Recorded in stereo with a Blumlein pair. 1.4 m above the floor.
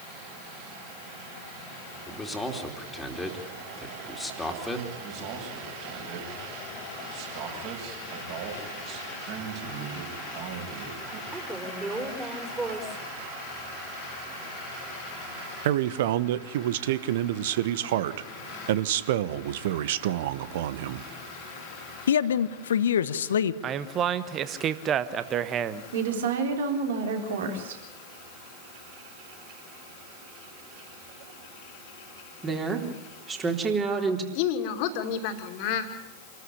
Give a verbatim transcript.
It was also pretended that Gustavus was also pretended Gustavus Adolphus transmuted quality. An echo of the old man's voice. Harry found that he was taken into the city's heart, and a spell was very strong upon him. He had been for years asleep. I am flying to escape death at their hand. We decided on the latter course. There, stretching out into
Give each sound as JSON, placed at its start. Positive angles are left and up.
{"t": 2.1, "sound": "a man speaking", "azimuth_deg": 5, "distance_m": 3.0}
{"t": 4.9, "sound": "a man speaking", "azimuth_deg": -45, "distance_m": 8.0}
{"t": 11.3, "sound": "a woman speaking", "azimuth_deg": -15, "distance_m": 4.5}
{"t": 15.7, "sound": "a man speaking", "azimuth_deg": -55, "distance_m": 1.1}
{"t": 22.1, "sound": "a man speaking", "azimuth_deg": 65, "distance_m": 1.0}
{"t": 23.6, "sound": "a man speaking", "azimuth_deg": -30, "distance_m": 1.3}
{"t": 25.9, "sound": "a woman speaking", "azimuth_deg": -60, "distance_m": 4.0}
{"t": 32.4, "sound": "a woman speaking", "azimuth_deg": -20, "distance_m": 3.5}
{"t": 34.4, "sound": "a woman speaking", "azimuth_deg": 45, "distance_m": 2.5}